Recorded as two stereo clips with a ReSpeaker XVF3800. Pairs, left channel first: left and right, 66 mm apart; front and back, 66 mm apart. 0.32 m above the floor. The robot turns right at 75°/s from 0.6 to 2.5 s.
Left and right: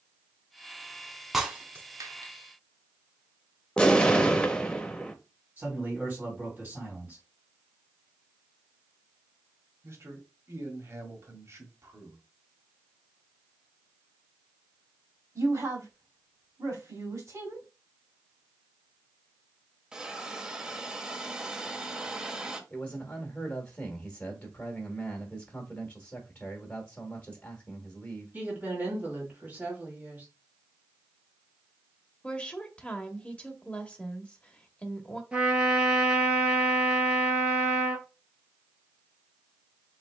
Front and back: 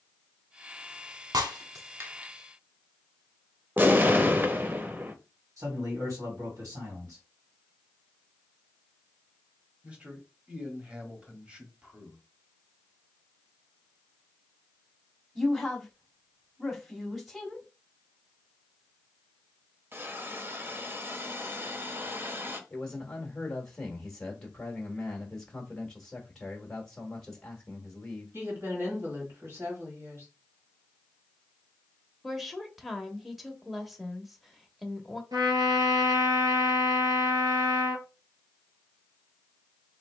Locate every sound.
1.3 s breaking glass: 175° right, 0.8 m; by 2.3 s 105° right, 0.8 m
3.8 s an explosion: 150° left, 0.6 m
5.6 s a man speaking: 150° right, 2.5 m
9.8 s a man speaking: 110° right, 1.4 m
15.3 s a woman speaking: 90° right, 1.9 m
19.9 s a hiss: 160° right, 0.7 m
22.7 s a man speaking: 65° left, 1.1 m
28.3 s a woman speaking: 140° right, 2.5 m
32.2 s a woman speaking: 95° left, 0.8 m
35.3 s a trumpet: 165° right, 1.4 m